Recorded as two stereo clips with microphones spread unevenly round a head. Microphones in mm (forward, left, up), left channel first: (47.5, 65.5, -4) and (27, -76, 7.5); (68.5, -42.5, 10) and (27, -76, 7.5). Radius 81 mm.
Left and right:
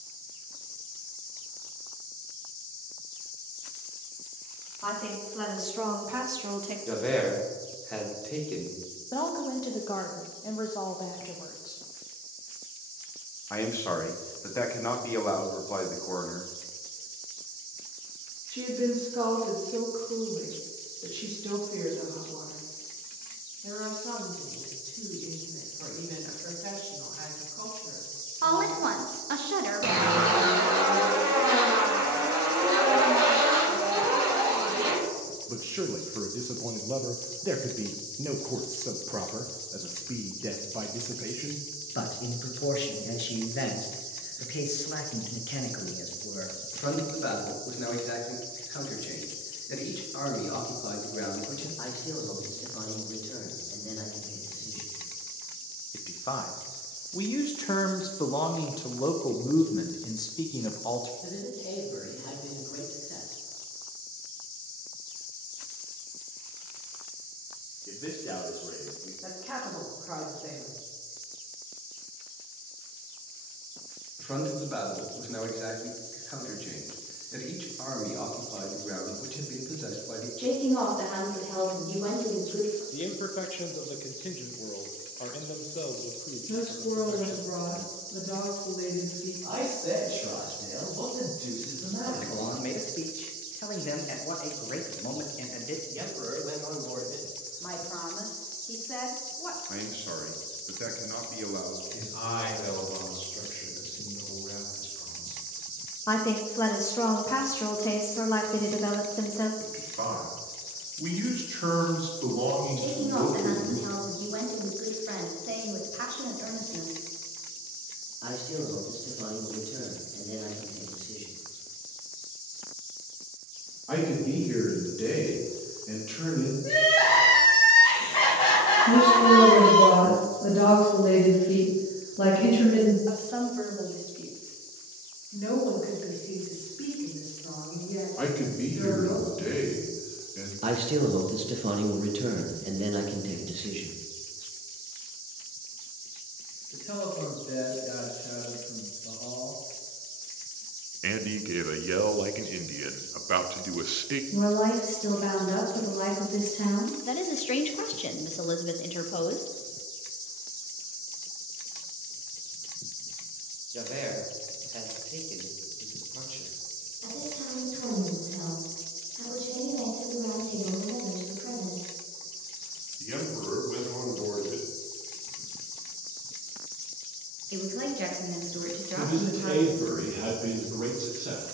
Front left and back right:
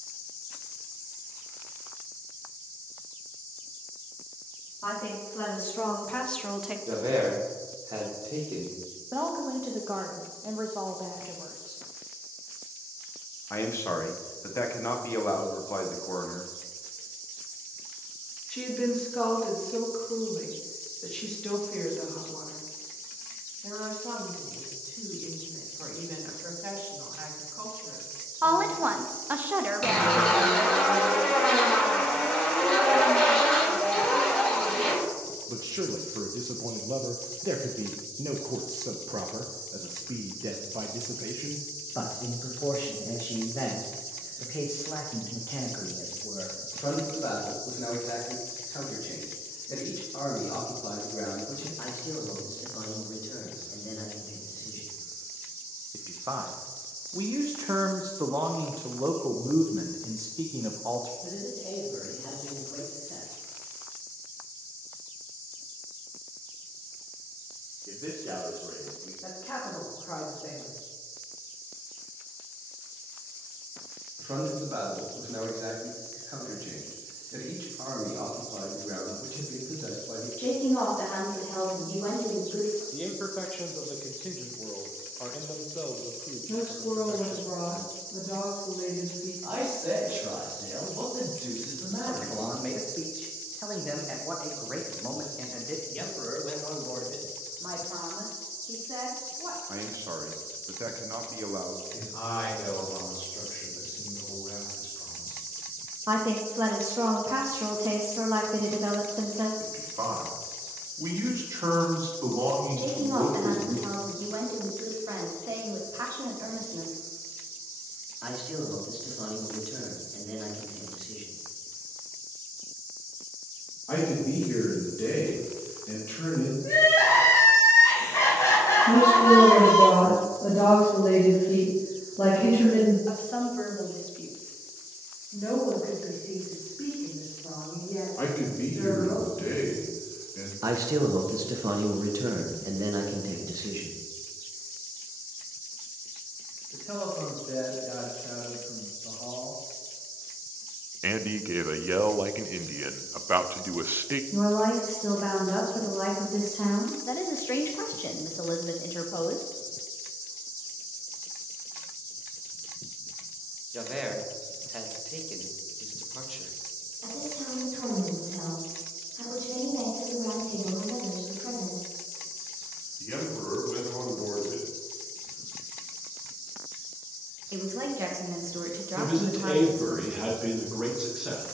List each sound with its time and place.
4.8 s a woman speaking: 5° right, 3 m; by 6.8 s 70° right, 0.8 m
6.9 s a man speaking: 165° left, 1.0 m
9.1 s a woman speaking: 150° left, 0.7 m
13.5 s a man speaking: 10° left, 0.8 m
18.5 s a woman speaking: 40° right, 2.0 m
23.6 s a woman speaking: 95° right, 2.5 m
28.4 s a woman speaking: 85° right, 0.7 m
29.8 s a zipper: 40° right, 3.5 m
35.5 s a man speaking: 170° right, 0.6 m
42.0 s a man speaking: 115° left, 0.8 m
46.7 s a man speaking: 80° left, 1.3 m
51.8 s a man speaking: 15° left, 1.8 m
55.9 s a man speaking: 150° left, 0.5 m
61.2 s a man speaking: 105° left, 2 m
67.9 s a man speaking: 155° left, 1.0 m
69.2 s a man speaking: 10° right, 1.5 m
74.2 s a man speaking: 170° left, 1.3 m
80.4 s a woman speaking: straight ahead, 2.5 m
82.9 s a man speaking: 125° left, 0.6 m
86.5 s a woman speaking: 70° left, 1.8 m
89.4 s a man speaking: 80° right, 2.5 m
92.1 s a man speaking: 130° left, 0.7 m
95.9 s a man speaking: 25° right, 2.0 m
97.6 s a woman speaking: 165° left, 1.0 m
99.7 s a man speaking: 120° right, 0.6 m
101.9 s a man speaking: 70° left, 2 m
106.1 s a woman speaking: 155° left, 0.8 m
109.6 s a man speaking: 130° right, 1.6 m
112.8 s a woman speaking: 135° right, 1.6 m
118.2 s a man speaking: 60° right, 3.5 m
123.9 s a man speaking: 10° right, 2 m
126.6 s crying: 30° left, 3.5 m
128.9 s a woman speaking: 80° left, 1.8 m
133.1 s a woman speaking: 20° right, 1.8 m
135.3 s a woman speaking: 90° left, 2.5 m
138.2 s a man speaking: straight ahead, 2.5 m
140.6 s a man speaking: 150° right, 0.9 m
146.7 s a man speaking: 125° left, 1.5 m
151.0 s a man speaking: 90° right, 0.5 m
154.3 s a woman speaking: 130° left, 1.5 m
157.1 s a woman speaking: 50° left, 0.6 m
163.7 s a man speaking: 60° right, 1.2 m
167.0 s a woman speaking: 110° right, 3 m
173.0 s a man speaking: 10° right, 3.5 m
177.5 s a woman speaking: 115° right, 1.1 m
178.9 s a man speaking: 65° right, 1.3 m